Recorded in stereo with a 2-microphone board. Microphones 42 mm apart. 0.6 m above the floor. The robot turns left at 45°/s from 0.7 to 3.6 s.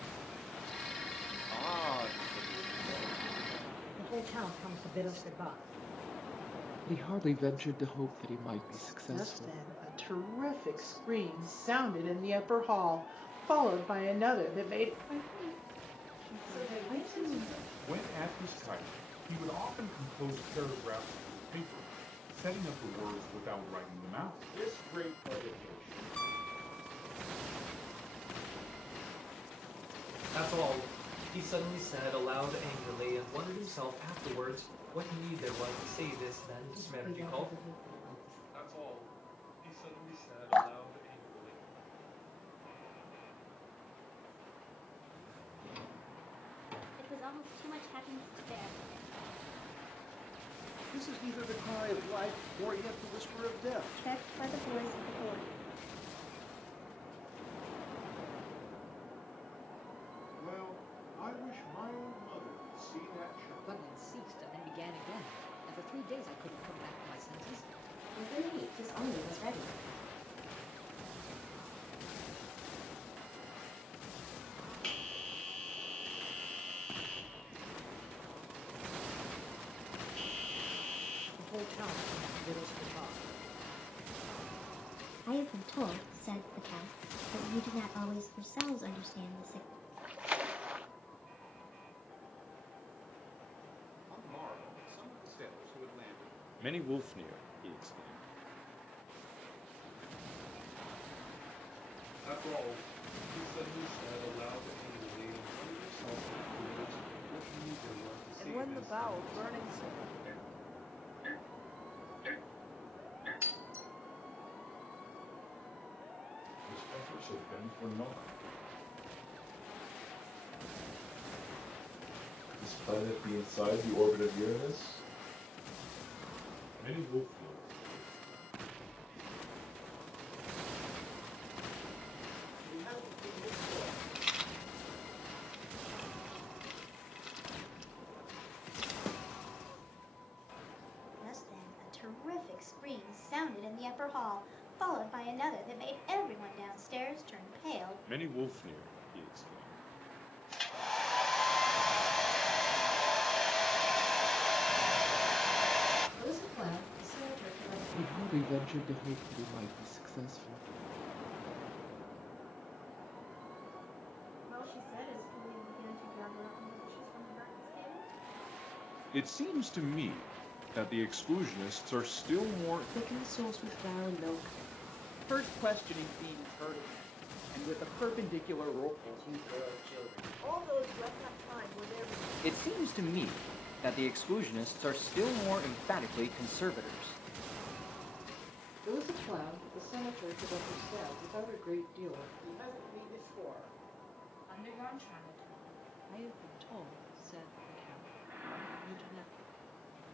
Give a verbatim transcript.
Ah, incredibile. The whole town comes to bid us goodbye. We hardly ventured to hope that he might be successful. Just then, a terrific scream sounded in the upper hall, followed by another that made So they went to... When at his type, he would often compose paragraphs of paper, setting up the words without writing them out. This great publication. That's all, he suddenly said aloud angrily, and wondered himself afterwards what need there was to say this then to Smerdyakov. That's all, he suddenly said aloud angrily. It was almost too much happiness to bear. This is neither the cry of life nor yet the whisper of death. Checked by the voice of authority. Well, I wish my old mother could see that child. But it ceased and then began again, and for three days I couldn't come back to my senses. Within a week his army was ready. The whole town comes to bid us goodbye. I have been told, said the Count, that you do not always yourselves understand the sick. On the morrow, some of the sailors who had landed... Many Wulfnir, he exclaimed. That's all, he suddenly said aloud angrily, and wondered himself afterwards what need there was to say. And when the bow of burning sickle... His efforts had been for naught. Could this planet be inside the orbit of Uranus? Many Wulfnir, he exclaimed. We haven't made it far. Just then, a terrific scream sounded in the upper hall, followed by another that made everyone downstairs turn pale. Many Wulfnir, he exclaimed. Rosencloud, the senator, could not... We hardly ventured to hope that he might be successful. Well, she said as Julian began to gather up more dishes from the breakfast table. It seems to me that the exclusionists are still more... Thicken the sauce with flour and milk. The first questioning theme is heard again, and with a perpendicular roll. You girl children. All those who have not time were there to... It seems to me that the exclusionists are still more emphatically conservators. There was a cloud that the senator could understand without a great deal of... We haven't made it far. Undergone Chinatown. I have been told, said the Count, you do not...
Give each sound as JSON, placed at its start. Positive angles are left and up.
{"t": 1.5, "sound": "a man speaking", "azimuth_deg": 145, "distance_m": 0.9}
{"t": 4.0, "sound": "a man speaking", "side_deg": -50, "distance_m": 2.0}
{"t": 6.9, "sound": "a woman speaking", "side_deg": 10, "distance_m": 0.7}
{"t": 9.1, "sound": "a woman speaking", "side_deg": -35, "distance_m": 1.7}
{"t": 15.1, "sound": "a woman speaking", "side_deg": -20, "distance_m": 0.9}
{"t": 16.5, "sound": "a woman speaking", "side_deg": -65, "distance_m": 4.0}
{"t": 17.8, "sound": "a man speaking", "side_deg": -70, "distance_m": 2.0}
{"t": 24.5, "sound": "a man speaking", "side_deg": 15, "distance_m": 3.0}
{"t": 26.2, "sound": "a piano", "side_deg": 35, "distance_m": 3.0}
{"t": 30.3, "sound": "a man speaking", "side_deg": -70, "distance_m": 2.5}
{"t": 36.7, "sound": "a woman speaking", "side_deg": 5, "distance_m": 3.5}
{"t": 38.5, "sound": "a man speaking", "side_deg": 20, "distance_m": 2.5}
{"t": 40.5, "sound": "dripping", "side_deg": 30, "distance_m": 0.6}
{"t": 45.6, "sound": "a drawer", "side_deg": -40, "distance_m": 1.3}
{"t": 47.0, "sound": "a woman speaking", "side_deg": -30, "distance_m": 1.5}
{"t": 50.9, "sound": "a man speaking", "side_deg": 0, "distance_m": 1.2}
{"t": 54.0, "sound": "a woman speaking", "side_deg": 60, "distance_m": 1.0}
{"t": 60.4, "sound": "a man speaking", "side_deg": 25, "distance_m": 4.5}
{"t": 63.7, "sound": "a man speaking", "side_deg": 0, "distance_m": 1.2}
{"t": 68.2, "sound": "a woman speaking", "side_deg": 0, "distance_m": 1.8}
{"t": 74.8, "sound": "a bell", "side_deg": 15, "distance_m": 3.5}
{"t": 81.4, "sound": "a man speaking", "side_deg": -30, "distance_m": 1.3}
{"t": 85.3, "sound": "a woman speaking", "side_deg": 25, "distance_m": 1.0}
{"t": 88.6, "sound": "a crack", "side_deg": -25, "distance_m": 0.6}
{"t": 90.0, "sound": "a splash", "side_deg": -35, "distance_m": 0.5}
{"t": 94.1, "sound": "a man speaking", "side_deg": -40, "distance_m": 1.9}
{"t": 96.6, "sound": "a man speaking", "side_deg": -15, "distance_m": 0.7}
{"t": 102.2, "sound": "a man speaking", "side_deg": 30, "distance_m": 4.5}
{"t": 108.4, "sound": "a woman speaking", "side_deg": -25, "distance_m": 0.6}
{"t": 110.2, "sound": "ticking", "side_deg": -20, "distance_m": 5.5}
{"t": 113.4, "sound": "breaking glass", "side_deg": -90, "distance_m": 2.5}
{"t": 116.7, "sound": "a man speaking", "side_deg": 25, "distance_m": 3.0}
{"t": 122.5, "sound": "a man speaking", "side_deg": 5, "distance_m": 3.0}
{"t": 126.8, "sound": "a man speaking", "side_deg": -50, "distance_m": 4.0}
{"t": 132.6, "sound": "a man speaking", "side_deg": -30, "distance_m": 5.5}
{"t": 134.2, "sound": "a rattle", "side_deg": -20, "distance_m": 0.7}
{"t": 139.1, "sound": "a snare drum", "side_deg": 5, "distance_m": 0.9}
{"t": 141.2, "sound": "a woman speaking", "side_deg": 5, "distance_m": 1.7}
{"t": 148.1, "sound": "a man speaking", "side_deg": -5, "distance_m": 0.9}
{"t": 150.5, "sound": "a hair dryer", "side_deg": 10, "distance_m": 0.5}
{"t": 156.2, "sound": "a woman speaking", "side_deg": -10, "distance_m": 7.0}
{"t": 157.9, "sound": "a woman speaking", "side_deg": -10, "distance_m": 0.7}
{"t": 164.5, "sound": "a woman speaking", "side_deg": -50, "distance_m": 3.5}
{"t": 169.1, "sound": "a man speaking", "side_deg": -10, "distance_m": 0.6}
{"t": 172.9, "sound": "a woman speaking", "side_deg": 20, "distance_m": 1.2}
{"t": 175.2, "sound": "a woman speaking", "side_deg": 50, "distance_m": 1.0}
{"t": 179.0, "sound": "a man speaking", "side_deg": -5, "distance_m": 6.0}
{"t": 180.4, "sound": "a woman speaking", "side_deg": -35, "distance_m": 2.0}
{"t": 182.4, "sound": "a man speaking", "side_deg": 40, "distance_m": 0.7}
{"t": 188.8, "sound": "a woman speaking", "side_deg": -50, "distance_m": 1.9}
{"t": 192.4, "sound": "a man speaking", "side_deg": -60, "distance_m": 2.0}
{"t": 194.5, "sound": "a woman speaking", "side_deg": 30, "distance_m": 5.0}
{"t": 196.1, "sound": "a woman speaking", "side_deg": -20, "distance_m": 1.1}
{"t": 198.2, "sound": "a whoosh", "side_deg": -55, "distance_m": 2.0}